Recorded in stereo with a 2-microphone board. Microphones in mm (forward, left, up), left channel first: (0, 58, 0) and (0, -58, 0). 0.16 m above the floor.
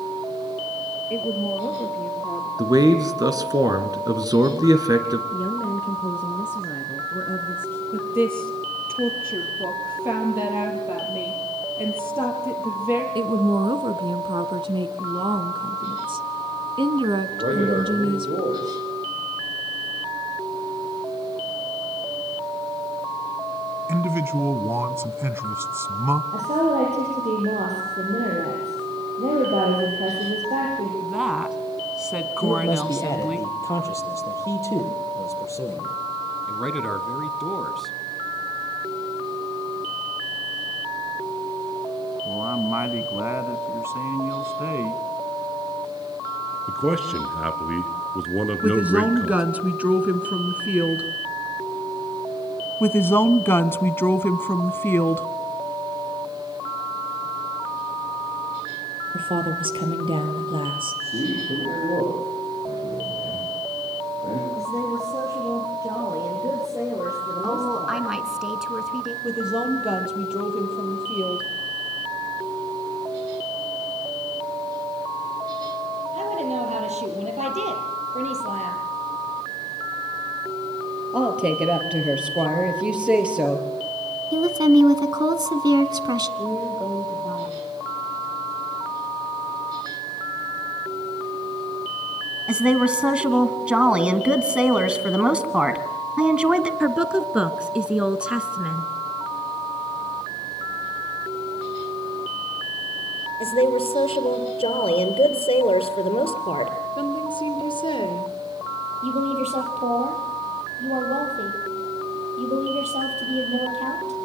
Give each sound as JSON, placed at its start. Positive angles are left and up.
{"t": 1.1, "sound": "a woman speaking", "side_deg": 10, "distance_m": 4.0}
{"t": 2.6, "sound": "a man speaking", "side_deg": -30, "distance_m": 2.0}
{"t": 5.3, "sound": "a woman speaking", "side_deg": 20, "distance_m": 1.9}
{"t": 7.9, "sound": "a woman speaking", "side_deg": -20, "distance_m": 4.5}
{"t": 13.2, "sound": "a woman speaking", "side_deg": -45, "distance_m": 1.5}
{"t": 17.3, "sound": "a man speaking", "side_deg": -80, "distance_m": 9.0}
{"t": 23.9, "sound": "a man speaking", "side_deg": -20, "distance_m": 1.0}
{"t": 26.3, "sound": "a woman speaking", "side_deg": -80, "distance_m": 5.5}
{"t": 31.0, "sound": "a woman speaking", "side_deg": -5, "distance_m": 1.3}
{"t": 32.4, "sound": "a man speaking", "side_deg": 25, "distance_m": 4.0}
{"t": 36.5, "sound": "a man speaking", "side_deg": 5, "distance_m": 1.1}
{"t": 42.2, "sound": "a man speaking", "side_deg": -20, "distance_m": 1.4}
{"t": 46.7, "sound": "a man speaking", "side_deg": -5, "distance_m": 1.7}
{"t": 48.6, "sound": "a woman speaking", "side_deg": -10, "distance_m": 1.7}
{"t": 52.8, "sound": "a woman speaking", "side_deg": 20, "distance_m": 1.0}
{"t": 59.1, "sound": "a woman speaking", "side_deg": -45, "distance_m": 3.0}
{"t": 61.0, "sound": "a man speaking", "side_deg": -55, "distance_m": 9.5}
{"t": 64.5, "sound": "a woman speaking", "side_deg": -25, "distance_m": 4.5}
{"t": 67.4, "sound": "a woman speaking", "side_deg": -5, "distance_m": 1.7}
{"t": 69.2, "sound": "a woman speaking", "side_deg": -5, "distance_m": 4.5}
{"t": 76.1, "sound": "a woman speaking", "side_deg": -70, "distance_m": 5.0}
{"t": 81.1, "sound": "a woman speaking", "side_deg": -10, "distance_m": 4.0}
{"t": 84.3, "sound": "a woman speaking", "side_deg": -35, "distance_m": 1.4}
{"t": 86.4, "sound": "a woman speaking", "side_deg": -10, "distance_m": 6.5}
{"t": 92.5, "sound": "a woman speaking", "side_deg": -10, "distance_m": 1.6}
{"t": 96.8, "sound": "a woman speaking", "side_deg": -10, "distance_m": 1.4}
{"t": 103.4, "sound": "a woman speaking", "side_deg": 55, "distance_m": 2.5}
{"t": 107.0, "sound": "a woman speaking", "side_deg": 45, "distance_m": 3.0}
{"t": 109.0, "sound": "a woman speaking", "side_deg": -75, "distance_m": 4.5}